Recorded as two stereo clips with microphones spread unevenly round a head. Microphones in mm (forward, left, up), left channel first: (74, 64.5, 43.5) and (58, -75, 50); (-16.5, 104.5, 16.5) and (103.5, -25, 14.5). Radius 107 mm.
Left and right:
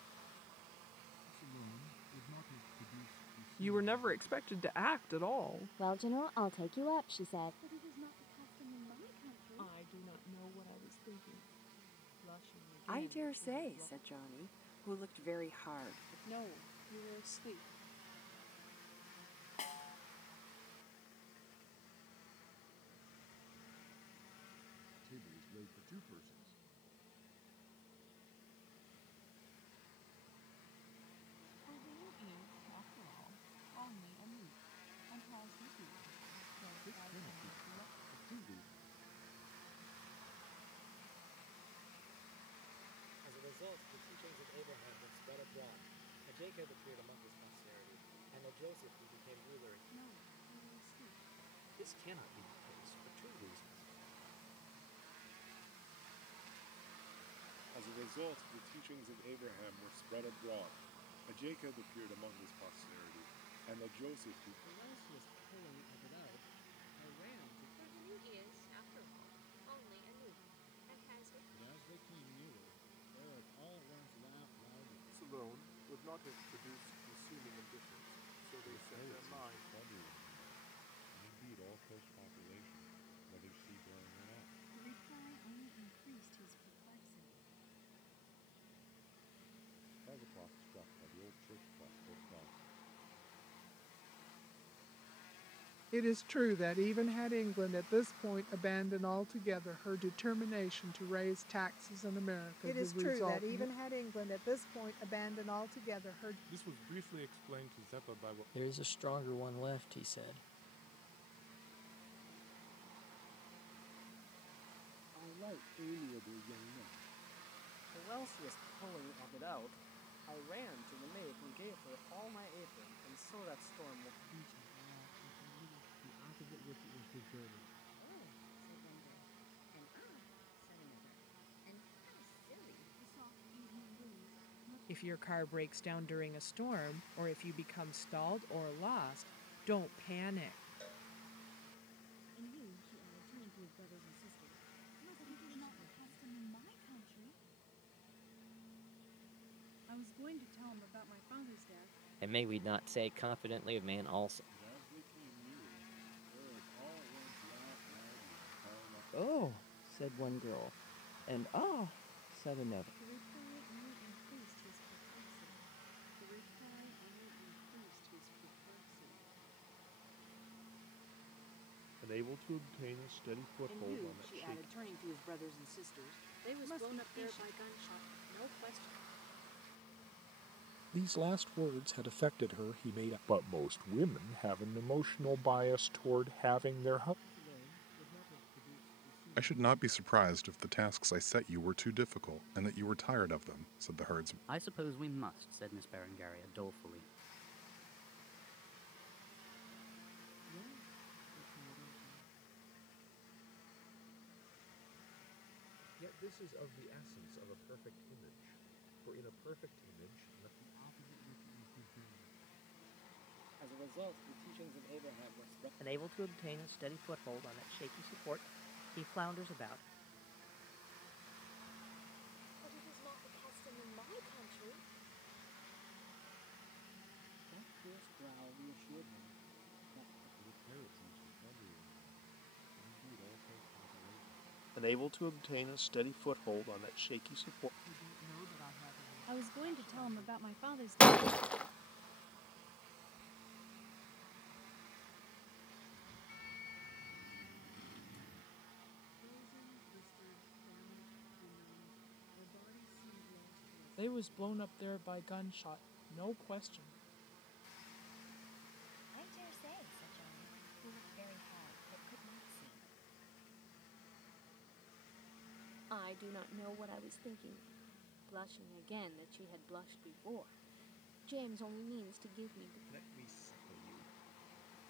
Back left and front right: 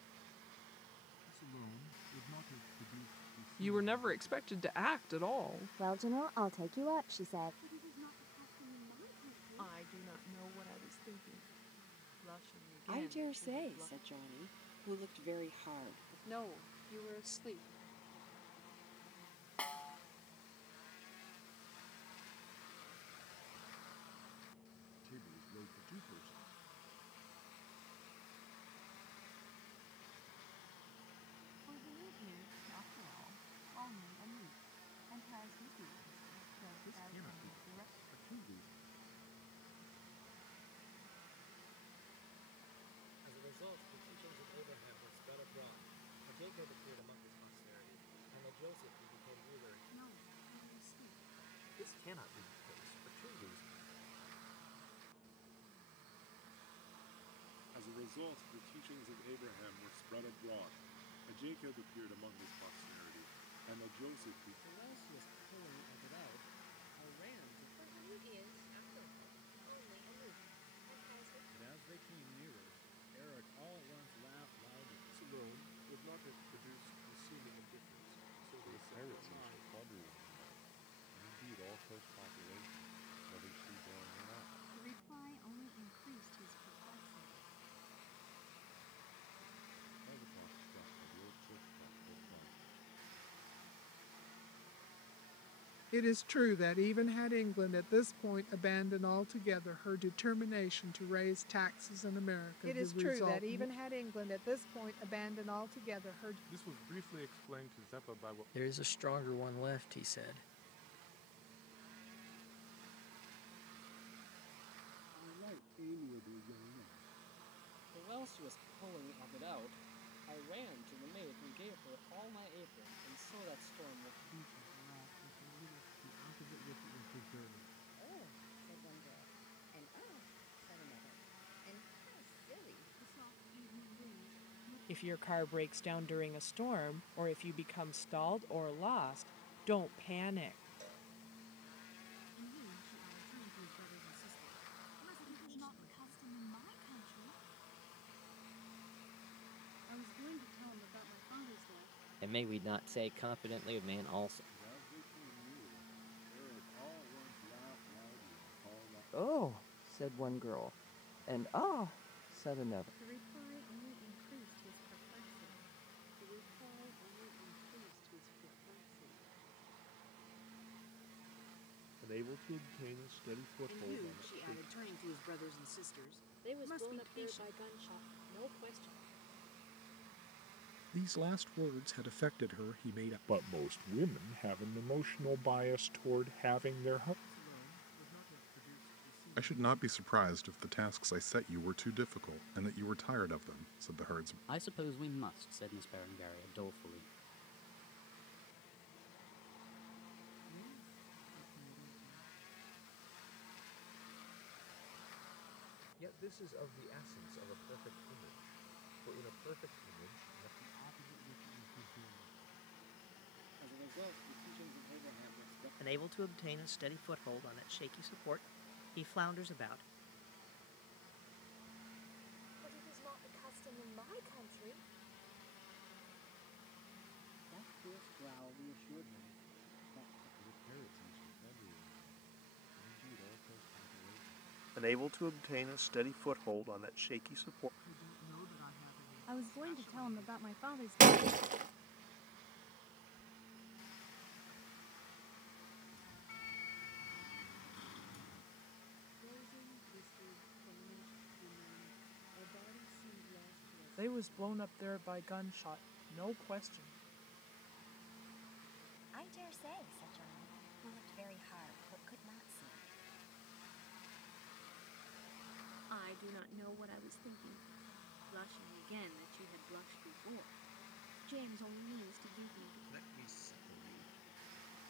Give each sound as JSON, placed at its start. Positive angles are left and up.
{"t": 1.3, "sound": "a man speaking", "azimuth_deg": 110}
{"t": 3.6, "sound": "a woman speaking", "azimuth_deg": 45}
{"t": 5.8, "sound": "a woman speaking", "azimuth_deg": 25}
{"t": 7.6, "sound": "a woman speaking", "azimuth_deg": -75}
{"t": 9.6, "sound": "a woman speaking", "azimuth_deg": 40}
{"t": 12.9, "sound": "a woman speaking", "azimuth_deg": 10}
{"t": 16.2, "sound": "a woman speaking", "azimuth_deg": 45}
{"t": 19.6, "sound": "a snare drum", "azimuth_deg": 50}
{"t": 25.0, "sound": "a man speaking", "azimuth_deg": -170}
{"t": 31.7, "sound": "a woman speaking", "azimuth_deg": 30}
{"t": 36.9, "sound": "a man speaking", "azimuth_deg": 140}
{"t": 43.2, "sound": "a man speaking", "azimuth_deg": -80}
{"t": 49.9, "sound": "a woman speaking", "azimuth_deg": 145}
{"t": 51.8, "sound": "a man speaking", "azimuth_deg": -145}
{"t": 57.7, "sound": "a man speaking", "azimuth_deg": -75}
{"t": 64.6, "sound": "a man speaking", "azimuth_deg": 115}
{"t": 67.8, "sound": "a woman speaking", "azimuth_deg": -100}
{"t": 71.5, "sound": "a man speaking", "azimuth_deg": 35}
{"t": 75.1, "sound": "a man speaking", "azimuth_deg": -20}
{"t": 78.6, "sound": "a man speaking", "azimuth_deg": 50}
{"t": 84.8, "sound": "a woman speaking", "azimuth_deg": 50}
{"t": 90.1, "sound": "a man speaking", "azimuth_deg": 175}
{"t": 95.9, "sound": "a woman speaking", "azimuth_deg": 170}
{"t": 102.7, "sound": "a woman speaking", "azimuth_deg": 35}
{"t": 106.5, "sound": "a man speaking", "azimuth_deg": -135}
{"t": 108.5, "sound": "a man speaking", "azimuth_deg": 125}
{"t": 115.2, "sound": "a man speaking", "azimuth_deg": -45}
{"t": 117.9, "sound": "a man speaking", "azimuth_deg": 10}
{"t": 124.2, "sound": "a woman speaking", "azimuth_deg": -140}
{"t": 126.0, "sound": "a man speaking", "azimuth_deg": 180}
{"t": 128.0, "sound": "a woman speaking", "azimuth_deg": 85}
{"t": 133.0, "sound": "a woman speaking", "azimuth_deg": -160}
{"t": 134.9, "sound": "a woman speaking", "azimuth_deg": 80}
{"t": 140.8, "sound": "a cowbell", "azimuth_deg": 0}
{"t": 142.3, "sound": "a woman speaking", "azimuth_deg": 150}
{"t": 145.2, "sound": "a woman speaking", "azimuth_deg": 140}
{"t": 149.9, "sound": "a woman speaking", "azimuth_deg": -90}
{"t": 152.2, "sound": "a man speaking", "azimuth_deg": -90}
{"t": 154.5, "sound": "a man speaking", "azimuth_deg": -150}
{"t": 159.1, "sound": "a woman speaking", "azimuth_deg": 60}
{"t": 163.0, "sound": "a woman speaking", "azimuth_deg": 35}
{"t": 166.2, "sound": "a woman speaking", "azimuth_deg": -115}
{"t": 172.0, "sound": "a man speaking", "azimuth_deg": -85}
{"t": 173.7, "sound": "a woman speaking", "azimuth_deg": 170}
{"t": 176.4, "sound": "a woman speaking", "azimuth_deg": -110}
{"t": 180.9, "sound": "a man speaking", "azimuth_deg": -40}
{"t": 183.3, "sound": "a man speaking", "azimuth_deg": -45}
{"t": 187.2, "sound": "a man speaking", "azimuth_deg": 140}
{"t": 189.4, "sound": "a man speaking", "azimuth_deg": -80}
{"t": 194.5, "sound": "a man speaking", "azimuth_deg": -175}
{"t": 200.5, "sound": "a woman speaking", "azimuth_deg": 170}
{"t": 206.0, "sound": "a man speaking", "azimuth_deg": 105}
{"t": 210.6, "sound": "a man speaking", "azimuth_deg": 90}
{"t": 213.6, "sound": "a man speaking", "azimuth_deg": -65}
{"t": 215.8, "sound": "a man speaking", "azimuth_deg": 165}
{"t": 222.6, "sound": "a woman speaking", "azimuth_deg": 30}
{"t": 227.5, "sound": "a man speaking", "azimuth_deg": -145}
{"t": 230.4, "sound": "a man speaking", "azimuth_deg": -165}
{"t": 234.8, "sound": "a man speaking", "azimuth_deg": 30}
{"t": 237.8, "sound": "a woman speaking", "azimuth_deg": 170}
{"t": 239.3, "sound": "a woman speaking", "azimuth_deg": -125}
{"t": 241.0, "sound": "breaking glass", "azimuth_deg": 0}
{"t": 243.2, "sound": "a sliding door", "azimuth_deg": 125}
{"t": 249.2, "sound": "a woman speaking", "azimuth_deg": 75}
{"t": 254.0, "sound": "a woman speaking", "azimuth_deg": 30}
{"t": 259.1, "sound": "a woman speaking", "azimuth_deg": 45}
{"t": 265.9, "sound": "a woman speaking", "azimuth_deg": -40}
{"t": 272.9, "sound": "a man speaking", "azimuth_deg": 140}